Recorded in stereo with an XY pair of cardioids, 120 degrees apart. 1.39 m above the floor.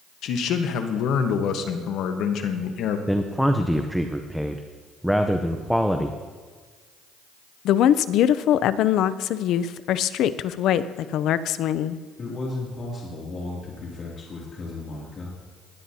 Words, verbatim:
She should have learned a lesson from our adventure in the air. Then quantity of treatment paid, rather than quality. The once beautiful ebon locks of youth are streaked with white like a lark's wing. It wasn't possible long to be vexed with Cousin Monica.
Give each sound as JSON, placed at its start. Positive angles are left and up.
{"t": 0.2, "sound": "a man speaking", "azimuth_deg": 70, "distance_m": 1.1}
{"t": 3.1, "sound": "a man speaking", "azimuth_deg": 0, "distance_m": 0.6}
{"t": 7.7, "sound": "a woman speaking", "azimuth_deg": 65, "distance_m": 0.5}
{"t": 12.2, "sound": "a man speaking", "azimuth_deg": 40, "distance_m": 2.5}